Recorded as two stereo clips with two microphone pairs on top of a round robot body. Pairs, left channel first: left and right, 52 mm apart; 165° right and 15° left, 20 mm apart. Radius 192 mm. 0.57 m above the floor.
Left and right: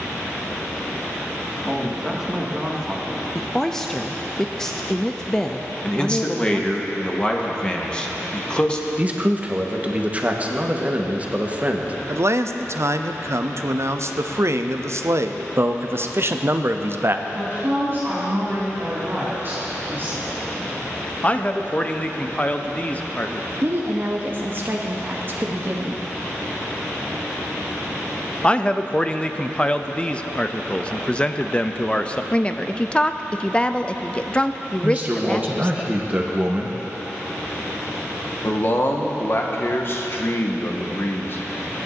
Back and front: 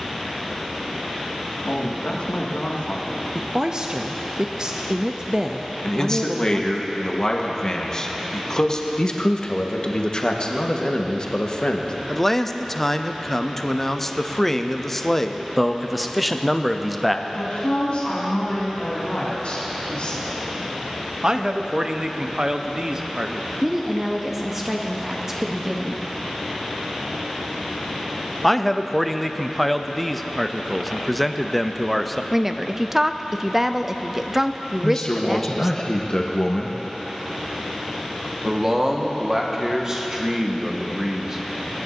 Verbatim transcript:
Oh, that's my grandfather. The oyster fixed in its bed. An instant later, and the wire had vanished. Close. These proved, however, to be the tracks not of enemies, but of friends. At last the time had come to announce the freeing of the slave. Though if a sufficient number of these back. The clothes are mine for rights, he said. I have accordingly compiled these articles. Many analogous and striking facts could be given. I have accordingly compiled these articles and presented them to our son. Remember, if you talk, if you babble, if you get drunk, you risk the master's head. I hate that woman. Her long black hair streamed on the breeze.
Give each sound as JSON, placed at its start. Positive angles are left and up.
{"t": 1.6, "sound": "a man speaking", "azimuth_deg": -175, "distance_m": 2.0}
{"t": 3.4, "sound": "a woman speaking", "azimuth_deg": 25, "distance_m": 0.8}
{"t": 5.8, "sound": "a man speaking", "azimuth_deg": 145, "distance_m": 1.5}
{"t": 9.0, "sound": "a man speaking", "azimuth_deg": -145, "distance_m": 1.4}
{"t": 12.1, "sound": "a man speaking", "azimuth_deg": -85, "distance_m": 0.8}
{"t": 15.6, "sound": "a man speaking", "azimuth_deg": -65, "distance_m": 0.8}
{"t": 17.3, "sound": "a woman speaking", "azimuth_deg": -140, "distance_m": 3.5}
{"t": 21.2, "sound": "a man speaking", "azimuth_deg": 45, "distance_m": 1.0}
{"t": 23.6, "sound": "a woman speaking", "azimuth_deg": -45, "distance_m": 1.1}
{"t": 28.4, "sound": "a man speaking", "azimuth_deg": 100, "distance_m": 0.8}
{"t": 32.3, "sound": "a woman speaking", "azimuth_deg": 65, "distance_m": 0.7}
{"t": 34.8, "sound": "a man speaking", "azimuth_deg": -145, "distance_m": 1.2}
{"t": 38.4, "sound": "a man speaking", "azimuth_deg": 70, "distance_m": 1.5}